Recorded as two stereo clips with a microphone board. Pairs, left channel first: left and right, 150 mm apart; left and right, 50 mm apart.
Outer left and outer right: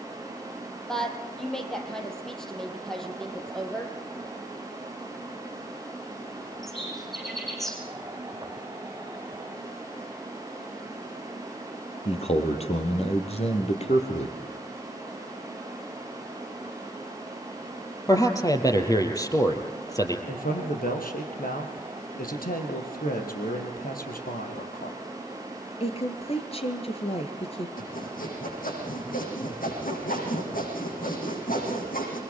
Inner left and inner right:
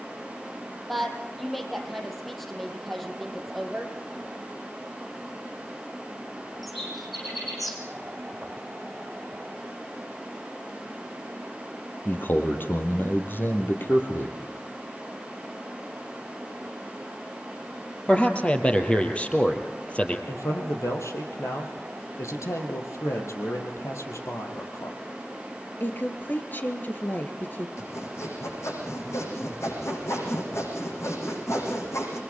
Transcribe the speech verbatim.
But you make that kind of speech to me because you think it's over? You called her to him and I examined it carefully. Perhaps I had better hear your story, said the... In front of the bell-shaped mouth was a tangle of threads wearing the passers-by apart. A complete change of life became...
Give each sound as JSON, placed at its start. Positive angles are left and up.
{"t": 0.9, "sound": "a woman speaking", "side_deg": 5, "distance_m": 4.5}
{"t": 6.6, "sound": "a bird", "side_deg": 0, "distance_m": 5.5}
{"t": 12.1, "sound": "a man speaking", "side_deg": 45, "distance_m": 4.0}
{"t": 18.1, "sound": "a man speaking", "side_deg": 25, "distance_m": 3.0}
{"t": 20.3, "sound": "a man speaking", "side_deg": 75, "distance_m": 4.5}
{"t": 25.8, "sound": "a woman speaking", "side_deg": 40, "distance_m": 2.5}
{"t": 27.8, "sound": "sawing", "side_deg": 70, "distance_m": 9.0}